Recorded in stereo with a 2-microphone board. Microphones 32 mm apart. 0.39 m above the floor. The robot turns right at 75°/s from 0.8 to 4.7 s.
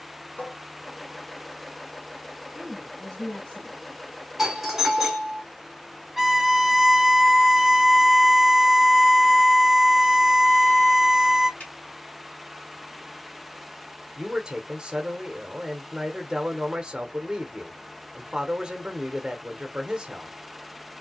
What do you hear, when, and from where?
0.4 s a cupboard door: 50° left (ahead or behind), 2.0 m
2.5 s a woman speaking: 25° right, 2 m; by 4.0 s 85° left, 2 m
4.4 s a doorbell: 15° right (ahead or behind), 1.7 m; by 5.4 s 5° right (ahead or behind), 1.7 m
6.2 s a violin: 5° right (ahead or behind), 0.7 m
11.6 s a finger snap: 60° left (ahead or behind), 2.5 m
14.2 s a man speaking: 25° right (ahead or behind), 0.9 m